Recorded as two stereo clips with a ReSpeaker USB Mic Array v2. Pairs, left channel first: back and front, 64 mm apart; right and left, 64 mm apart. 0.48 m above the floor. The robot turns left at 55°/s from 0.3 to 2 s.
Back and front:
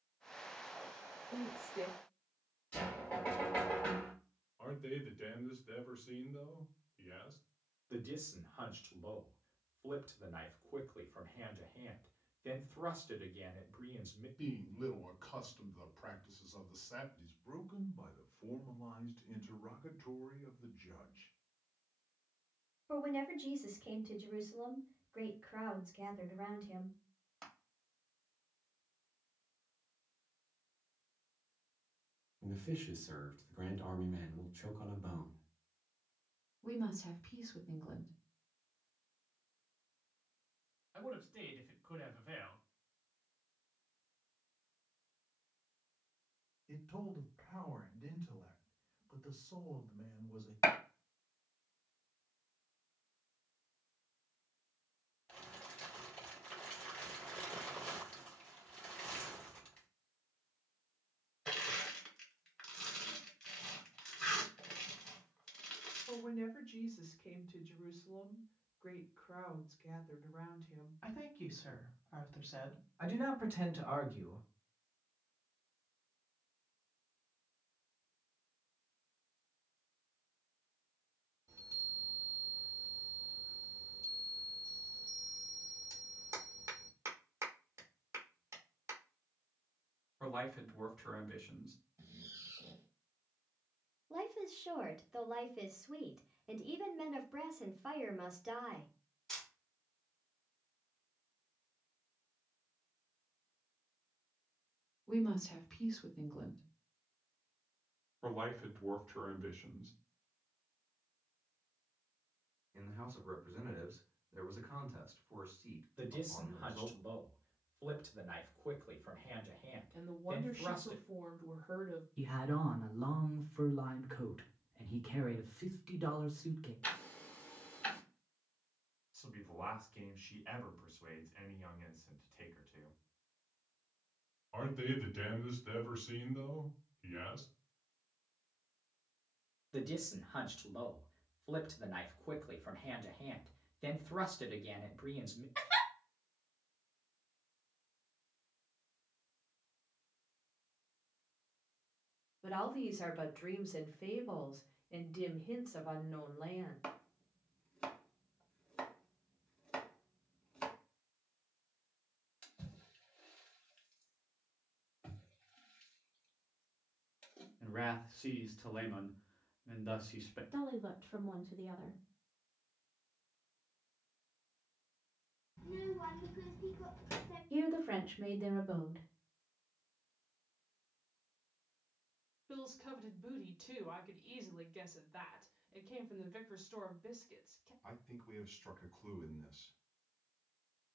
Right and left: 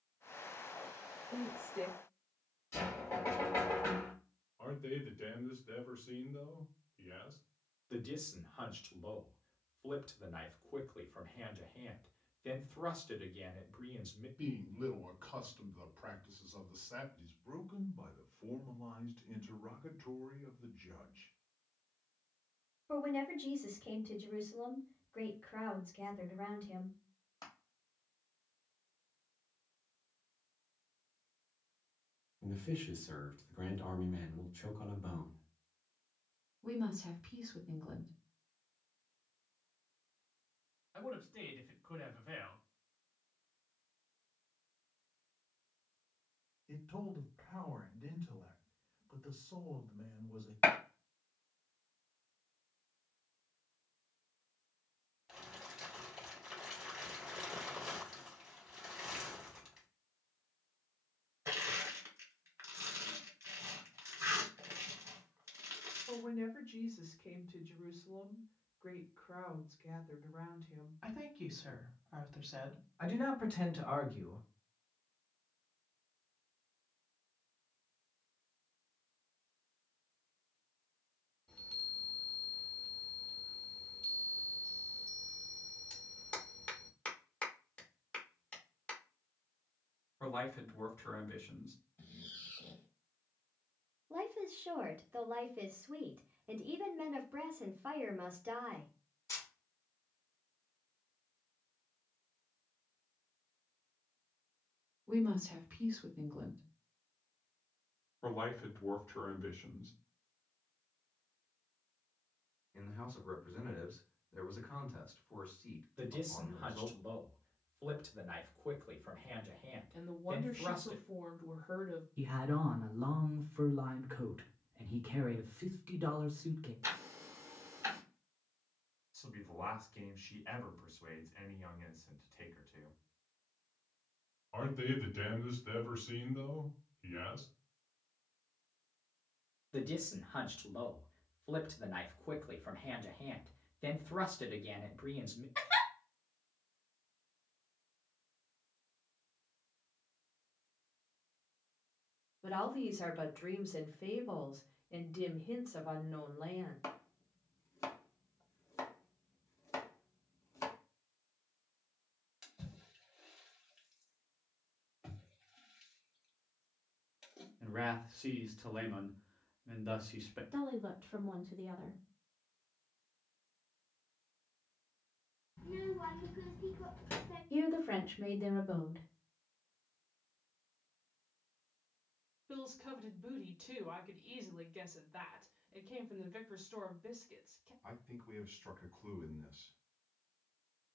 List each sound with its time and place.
1.3 s a woman speaking: 95° left, 1.4 m; by 2.0 s 60° left, 1.4 m
2.7 s knocking: 115° right, 1.4 m
4.6 s a man speaking: 90° right, 1.5 m
7.9 s a man speaking: 20° right, 0.9 m
14.4 s a man speaking: 95° left, 1.4 m
17.1 s a man speaking: 140° right, 0.9 m
22.9 s a woman speaking: 55° right, 1.5 m
27.4 s crushing: 95° right, 0.9 m
32.4 s a man speaking: 45° right, 1.3 m
36.6 s a woman speaking: 160° left, 0.9 m
40.9 s a man speaking: 50° right, 1.6 m
46.7 s a man speaking: 120° right, 1.4 m
50.6 s a gunshot: 150° right, 0.5 m
55.3 s crumpling: 155° left, 1.3 m
61.5 s crushing: 105° left, 1.0 m
66.1 s a woman speaking: 110° right, 1.5 m
71.0 s a woman speaking: 170° left, 1.1 m
73.0 s a man speaking: 30° right, 1.5 m
81.5 s a chime: 15° right, 1.0 m
85.9 s a clap: 25° right, 0.9 m
90.2 s a man speaking: 85° right, 1.8 m
92.0 s a squeak: 35° right, 1.0 m
94.1 s a woman speaking: 80° left, 0.7 m
99.3 s a camera shutter: 100° right, 1.2 m
105.1 s a woman speaking: 110° left, 1.0 m
108.2 s a man speaking: 80° right, 1.2 m
112.7 s a man speaking: 35° right, 1.3 m
116.0 s a man speaking: 45° left, 1.0 m
119.9 s a woman speaking: 15° right, 0.8 m
122.2 s a man speaking: 75° left, 1.3 m
126.8 s ticking: 115° left, 0.5 m
129.1 s a man speaking: 85° right, 1.7 m
134.5 s a man speaking: 80° right, 1.8 m
139.7 s a man speaking: 85° right, 0.8 m
145.6 s a giggle: 125° right, 1.6 m
152.4 s a woman speaking: 105° right, 1.3 m
156.8 s chopping: 105° right, 0.6 m
162.4 s a splash: 155° left, 1.0 m
167.6 s a man speaking: 135° left, 0.9 m
170.5 s a woman speaking: 30° left, 1.2 m
175.6 s a child speaking: 145° right, 1.3 m
177.5 s a woman speaking: 55° right, 1.0 m
182.5 s a woman speaking: 55° left, 0.9 m
187.8 s a man speaking: 105° left, 1.3 m